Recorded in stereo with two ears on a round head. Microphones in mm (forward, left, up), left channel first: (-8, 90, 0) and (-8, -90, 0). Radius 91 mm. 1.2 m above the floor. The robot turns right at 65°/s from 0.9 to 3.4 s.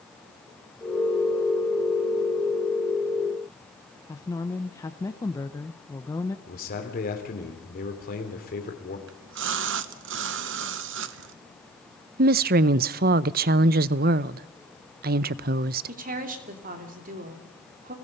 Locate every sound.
4.1 s a woman speaking: 15° left (ahead or behind), 0.9 m
6.5 s a man speaking: 50° left (ahead or behind), 3 m
9.1 s a splash: 65° right (ahead or behind), 0.9 m
12.2 s a woman speaking: 45° right (ahead or behind), 0.6 m
15.9 s a woman speaking: 45° right (ahead or behind), 3 m